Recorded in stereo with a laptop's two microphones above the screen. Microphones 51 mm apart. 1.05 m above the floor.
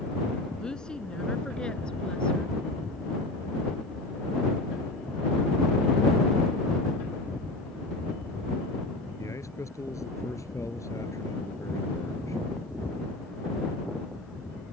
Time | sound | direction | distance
0.6 | a woman speaking | 15° left (ahead or behind) | ?
9.2 | a man speaking | 75° left (ahead or behind) | ?